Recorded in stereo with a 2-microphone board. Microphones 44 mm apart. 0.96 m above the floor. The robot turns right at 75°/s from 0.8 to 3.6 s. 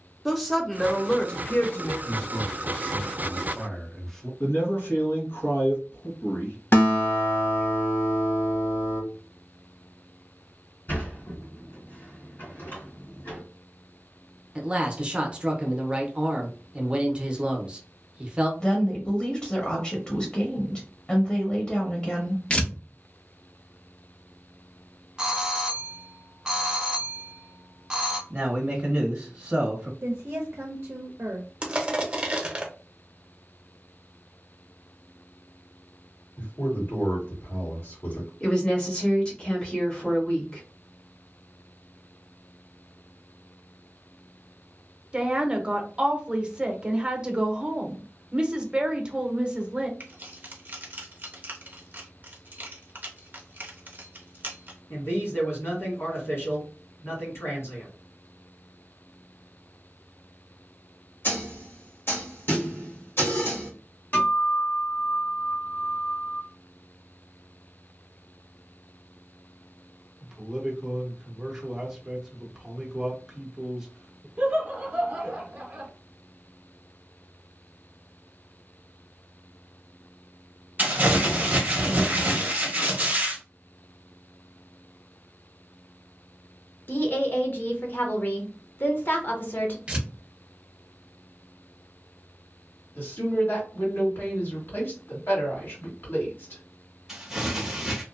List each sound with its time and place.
0.2 s a woman speaking: 5° right, 0.6 m; by 1.9 s 80° left, 0.6 m
2.0 s a man speaking: 110° right, 0.9 m; by 4.3 s 5° left, 0.9 m
4.4 s a man speaking: 65° left (ahead or behind), 1.4 m
6.7 s a guitar: 65° left (ahead or behind), 1.2 m
10.9 s a sliding door: 55° left (ahead or behind), 2.0 m
14.6 s a man speaking: 25° right (ahead or behind), 0.6 m
18.6 s a woman speaking: 25° left (ahead or behind), 0.6 m
22.5 s tearing paper: 30° left (ahead or behind), 0.5 m
25.2 s a doorbell: 20° right (ahead or behind), 0.6 m
28.3 s a man speaking: 20° right (ahead or behind), 1.2 m
30.0 s a woman speaking: 55° right (ahead or behind), 0.6 m
31.6 s crushing: 25° right (ahead or behind), 0.6 m
36.4 s a man speaking: 55° left (ahead or behind), 1.6 m
38.4 s a woman speaking: 20° left (ahead or behind), 1.0 m
45.1 s a woman speaking: 25° right (ahead or behind), 0.7 m
50.0 s keys jangling: 45° right (ahead or behind), 0.6 m
54.9 s a man speaking: 75° left (ahead or behind), 1.6 m
61.2 s a snare drum: 60° left (ahead or behind), 1.7 m
64.1 s a guitar: 45° left (ahead or behind), 1.8 m
70.2 s a man speaking: 15° right (ahead or behind), 1.0 m
74.4 s laughter: 30° right (ahead or behind), 0.6 m
80.8 s crumpling: 40° right (ahead or behind), 0.8 m
86.9 s a woman speaking: 50° left (ahead or behind), 0.8 m
89.9 s tearing paper: 25° right (ahead or behind), 0.9 m
93.0 s a woman speaking: 65° left (ahead or behind), 1.8 m
97.1 s crumpling: 15° right (ahead or behind), 0.8 m